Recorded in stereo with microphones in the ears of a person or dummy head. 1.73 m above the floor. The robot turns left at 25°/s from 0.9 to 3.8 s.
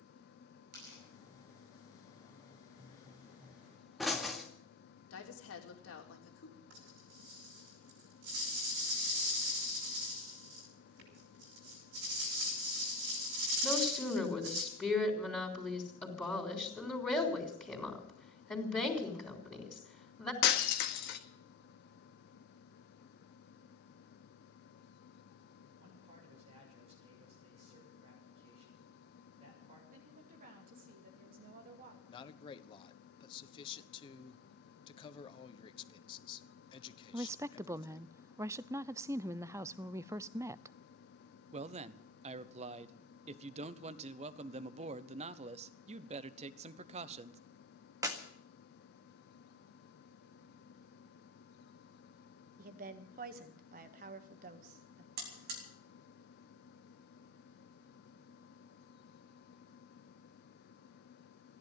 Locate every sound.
0.7 s tearing paper: 50° right (ahead or behind), 8 m
2.8 s a pop: 20° right (ahead or behind), 1.9 m; by 4.5 s centre (ahead or behind), 1.9 m
5.1 s a woman speaking: 85° left, 3 m
6.7 s a rattle: 70° right (ahead or behind), 7.5 m
13.6 s a woman speaking: 10° left (ahead or behind), 3.5 m
20.4 s breaking glass: 60° left (ahead or behind), 1.8 m
25.8 s a man speaking: 30° right (ahead or behind), 7 m
29.9 s a woman speaking: 45° right (ahead or behind), 3 m
32.1 s a man speaking: 30° left (ahead or behind), 1.2 m
37.1 s a woman speaking: 15° right (ahead or behind), 0.5 m
41.5 s a man speaking: 35° right (ahead or behind), 0.9 m
48.0 s a clap: 20° right (ahead or behind), 1.7 m
52.6 s a woman speaking: 50° right (ahead or behind), 1.7 m
55.2 s a buzzer: 50° right (ahead or behind), 3 m